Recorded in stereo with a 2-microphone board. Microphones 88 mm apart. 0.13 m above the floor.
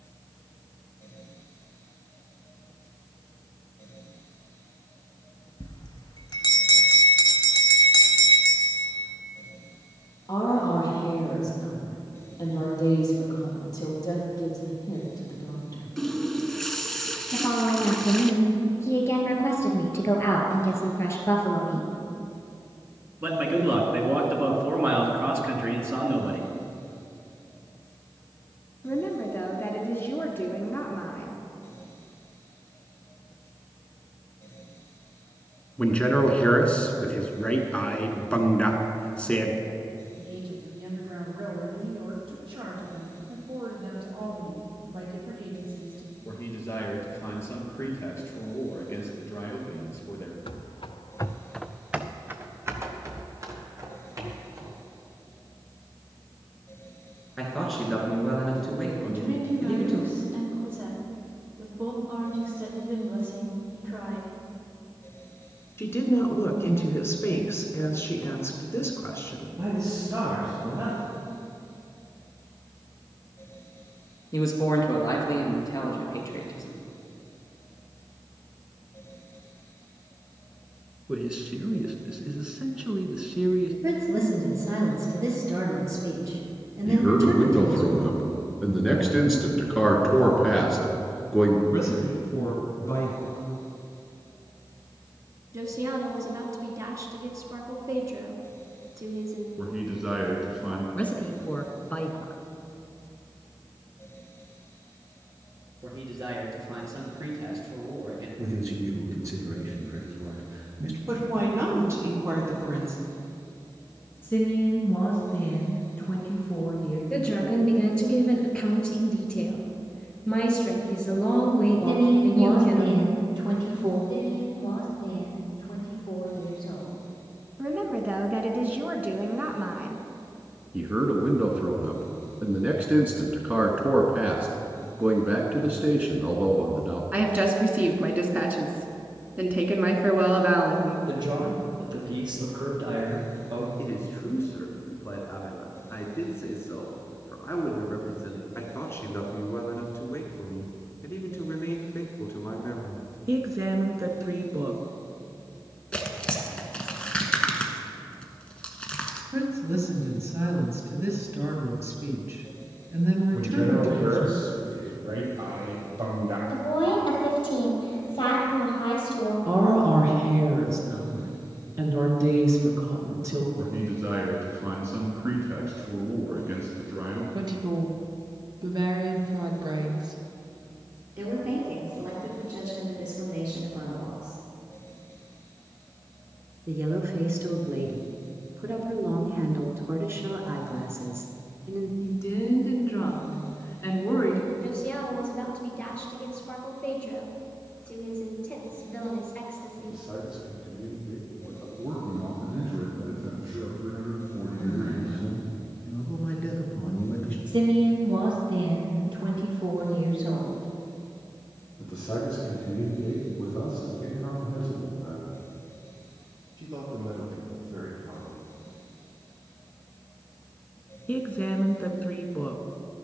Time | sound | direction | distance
5.6 | a bell | 55° left (ahead or behind) | 1.0 m
10.3 | a woman speaking | 45° left (ahead or behind) | 3 m
16.0 | a running tap | 5° left (ahead or behind) | 0.7 m
17.3 | a woman speaking | 30° left (ahead or behind) | 1.9 m
23.2 | a man speaking | 25° right (ahead or behind) | 1.9 m
28.8 | a woman speaking | 25° left (ahead or behind) | 1.1 m
35.8 | a man speaking | 15° left (ahead or behind) | 1.1 m
40.1 | a woman speaking | 70° right (ahead or behind) | 4 m
46.2 | a man speaking | 30° left (ahead or behind) | 2.5 m
50.5 | running footsteps | 80° left | 0.9 m
57.4 | a man speaking | centre (ahead or behind) | 2 m
59.0 | a woman speaking | 25° right (ahead or behind) | 3.5 m
65.8 | a woman speaking | 30° left (ahead or behind) | 1.4 m
69.6 | a man speaking | 35° right (ahead or behind) | 3 m
74.3 | a man speaking | 40° left (ahead or behind) | 2 m
81.1 | a man speaking | 10° right (ahead or behind) | 1.1 m
83.8 | a woman speaking | 35° right (ahead or behind) | 2.5 m
86.9 | a man speaking | centre (ahead or behind) | 2.0 m
91.7 | a man speaking | 35° left (ahead or behind) | 2 m
95.5 | a woman speaking | 40° right (ahead or behind) | 1.5 m
99.6 | a man speaking | 5° right (ahead or behind) | 1.6 m
101.0 | a man speaking | 15° left (ahead or behind) | 1.0 m
105.8 | a man speaking | 40° right (ahead or behind) | 3 m
108.4 | a man speaking | 35° right (ahead or behind) | 2.5 m
111.1 | a woman speaking | 30° right (ahead or behind) | 3 m
114.2 | a woman speaking | 25° left (ahead or behind) | 1.7 m
117.1 | a woman speaking | 10° left (ahead or behind) | 2.5 m
121.9 | a woman speaking | 55° right (ahead or behind) | 3.5 m
124.1 | a woman speaking | 60° left (ahead or behind) | 4 m
127.6 | a woman speaking | 20° right (ahead or behind) | 1.0 m
130.7 | a man speaking | 20° right (ahead or behind) | 1.1 m
137.1 | a woman speaking | 20° right (ahead or behind) | 1.3 m
141.1 | a man speaking | 55° right (ahead or behind) | 3 m
143.8 | a man speaking | 30° left (ahead or behind) | 1.5 m
148.6 | a man speaking | 30° left (ahead or behind) | 1.5 m
153.3 | a woman speaking | 35° right (ahead or behind) | 1.3 m
155.9 | tearing paper | 10° left (ahead or behind) | 1.1 m
159.3 | a woman speaking | 35° right (ahead or behind) | 2 m
163.3 | a man speaking | 60° right (ahead or behind) | 3.5 m
166.5 | a woman speaking | 65° left (ahead or behind) | 3.5 m
169.4 | a woman speaking | 35° right (ahead or behind) | 2 m
173.6 | a man speaking | 30° right (ahead or behind) | 1.7 m
177.3 | a woman speaking | 55° right (ahead or behind) | 1.7 m
181.2 | a woman speaking | 45° right (ahead or behind) | 2 m
186.7 | a woman speaking | 30° right (ahead or behind) | 1.5 m
192.0 | a woman speaking | 30° left (ahead or behind) | 1.7 m
194.6 | a woman speaking | 15° left (ahead or behind) | 2.5 m
199.8 | a man speaking | 5° right (ahead or behind) | 4 m
201.8 | a man speaking | 35° right (ahead or behind) | 2 m
204.6 | a man speaking | 15° left (ahead or behind) | 2 m
207.5 | a woman speaking | 60° right (ahead or behind) | 3 m
211.8 | a man speaking | 10° left (ahead or behind) | 4.5 m
216.6 | a man speaking | 55° right (ahead or behind) | 3 m
221.1 | a woman speaking | 15° left (ahead or behind) | 1.0 m